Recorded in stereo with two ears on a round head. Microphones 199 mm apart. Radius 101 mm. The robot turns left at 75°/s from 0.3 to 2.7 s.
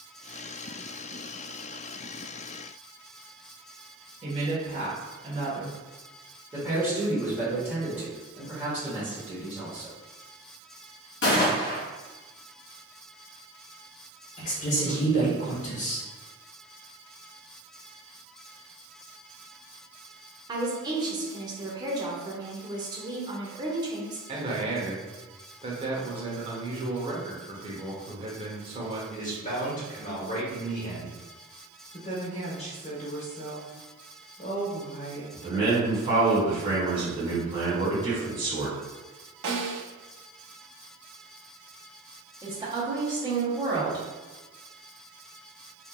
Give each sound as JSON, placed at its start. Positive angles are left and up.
{"t": 4.2, "sound": "a woman speaking", "side_deg": -30, "distance_m": 1.3}
{"t": 6.5, "sound": "a man speaking", "side_deg": -10, "distance_m": 1.3}
{"t": 11.2, "sound": "a gunshot", "side_deg": 50, "distance_m": 1.6}
{"t": 14.4, "sound": "a woman speaking", "side_deg": 35, "distance_m": 1.1}
{"t": 20.5, "sound": "a woman speaking", "side_deg": -20, "distance_m": 0.7}
{"t": 24.3, "sound": "a man speaking", "side_deg": -25, "distance_m": 0.9}
{"t": 29.1, "sound": "a man speaking", "side_deg": 40, "distance_m": 1.3}
{"t": 31.9, "sound": "a woman speaking", "side_deg": 30, "distance_m": 1.1}
{"t": 35.3, "sound": "a man speaking", "side_deg": -25, "distance_m": 1.6}
{"t": 39.4, "sound": "a snare drum", "side_deg": -65, "distance_m": 1.2}
{"t": 42.4, "sound": "a woman speaking", "side_deg": -25, "distance_m": 1.8}